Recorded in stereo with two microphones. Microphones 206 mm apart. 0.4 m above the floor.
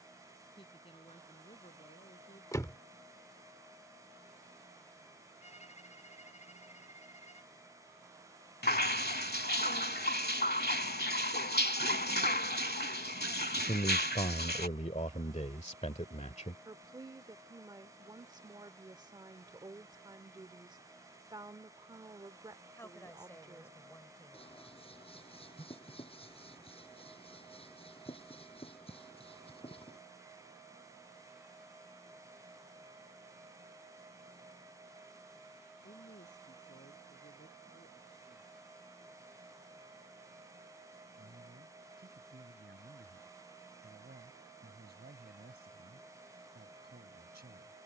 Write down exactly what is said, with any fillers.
keep it away from Riverdale if you could. In these fine early autumn days spent at Matching, her plea that he might once more be assigned to old-time duties found the Colonel regretfully How could I obdurate. Say there's the one thing? In this he called for the electoral exchange. However, he could feel the ground under him, and a rock that his right hand rested on felt cold and chilling.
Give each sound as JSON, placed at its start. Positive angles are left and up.
{"t": 0.6, "sound": "a woman speaking", "side_deg": 25}
{"t": 2.5, "sound": "a door slam", "side_deg": 15}
{"t": 5.4, "sound": "a violin", "side_deg": 35}
{"t": 8.6, "sound": "dripping", "side_deg": 50}
{"t": 13.7, "sound": "a man speaking", "side_deg": 35}
{"t": 16.6, "sound": "a woman speaking", "side_deg": -20}
{"t": 22.8, "sound": "a woman speaking", "side_deg": 10}
{"t": 24.3, "sound": "scissors", "side_deg": 25}
{"t": 35.8, "sound": "a woman speaking", "side_deg": 60}
{"t": 41.2, "sound": "a man speaking", "side_deg": -50}